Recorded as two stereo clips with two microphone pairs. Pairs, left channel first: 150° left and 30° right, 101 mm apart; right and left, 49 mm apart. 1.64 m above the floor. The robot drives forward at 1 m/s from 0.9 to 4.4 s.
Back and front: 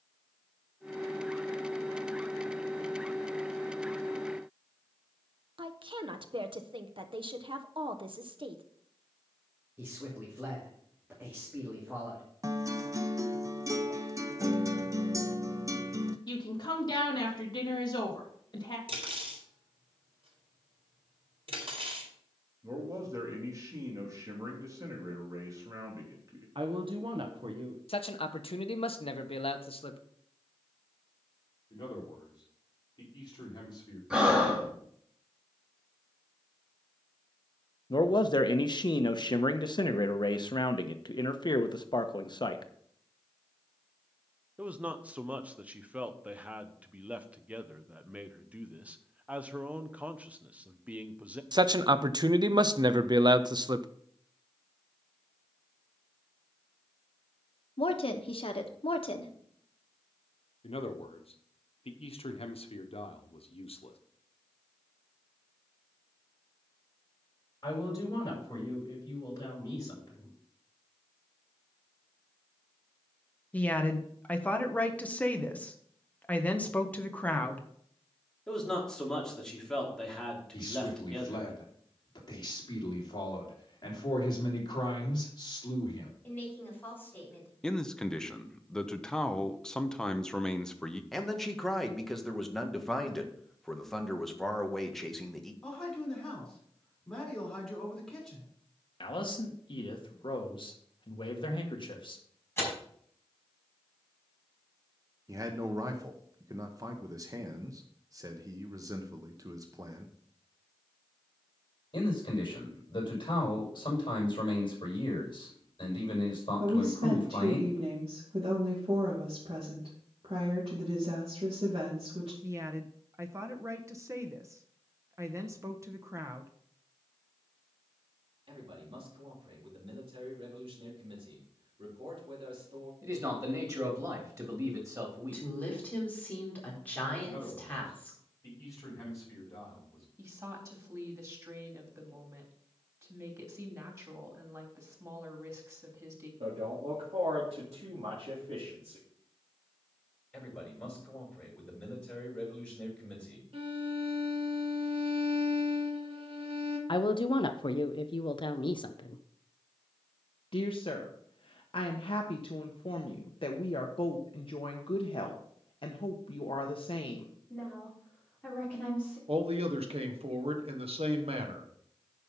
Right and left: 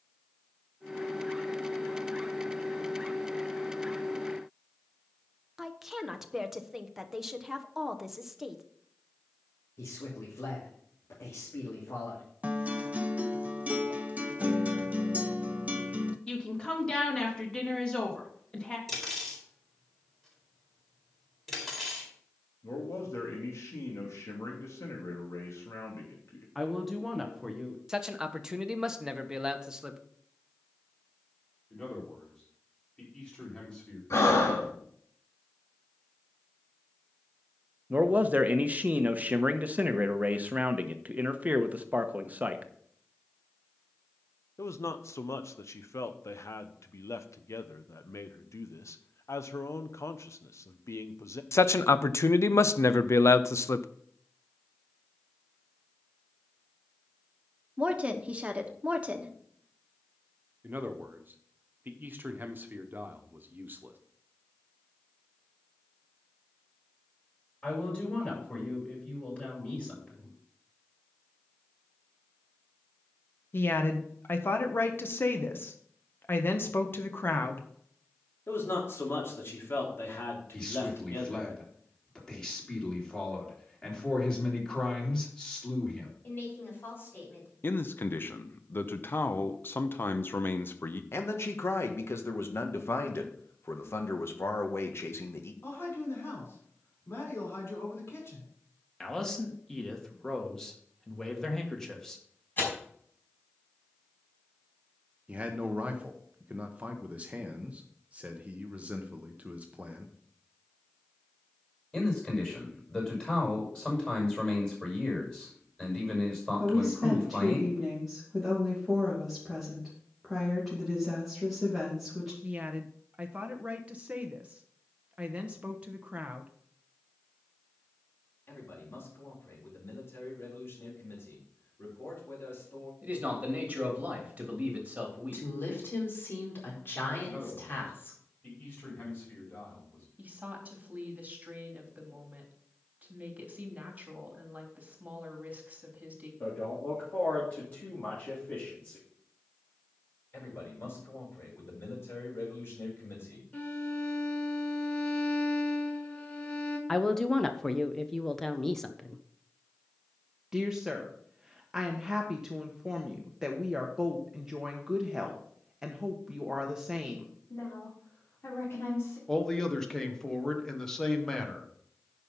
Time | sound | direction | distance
5.6 | a woman speaking | 5° left | 1.0 m
9.8 | a man speaking | 105° right | 2.5 m
12.4 | a guitar | 30° left | 0.7 m
16.3 | a woman speaking | 170° right | 2.5 m
18.9 | cutlery clinking | 10° right | 4 m
22.6 | a man speaking | 85° right | 3 m
26.6 | a woman speaking | straight ahead | 1.0 m
27.9 | a man speaking | 160° left | 1.1 m
31.7 | a man speaking | 165° right | 4.5 m
34.1 | breathing | 110° right | 2.5 m
37.9 | a man speaking | 135° left | 0.9 m
44.6 | a man speaking | 110° right | 0.9 m
51.5 | a man speaking | 75° right | 0.6 m
57.8 | a woman speaking | 150° left | 1.3 m
60.6 | a man speaking | 135° left | 1.2 m
67.6 | a woman speaking | 160° right | 5.5 m
73.5 | a woman speaking | 135° right | 1.4 m
78.5 | a man speaking | 125° right | 3 m
80.5 | a man speaking | 170° right | 3.5 m
86.2 | a woman speaking | 140° right | 6 m
87.6 | a man speaking | 130° right | 0.9 m
91.1 | a man speaking | 125° right | 1.4 m
95.6 | a man speaking | 125° right | 6 m
99.0 | a man speaking | 175° right | 2.0 m
102.6 | tearing paper | 145° right | 5.5 m
105.3 | a man speaking | 25° left | 1.0 m
111.9 | a man speaking | 170° right | 5.5 m
116.6 | a woman speaking | 5° right | 2.5 m
122.4 | a woman speaking | 30° left | 0.8 m
128.5 | a man speaking | 55° right | 4 m
133.0 | a man speaking | 25° left | 3 m
135.3 | a woman speaking | 135° right | 4.5 m
137.2 | a man speaking | 155° right | 6 m
140.2 | a woman speaking | 30° left | 3 m
146.4 | a man speaking | 40° right | 2.5 m
150.3 | a man speaking | 135° right | 6.5 m
153.5 | a violin | 40° right | 1.6 m
156.9 | a woman speaking | 175° right | 0.6 m
160.5 | a woman speaking | 165° left | 1.0 m
167.5 | a woman speaking | 135° right | 4.5 m
169.3 | a man speaking | 15° right | 1.5 m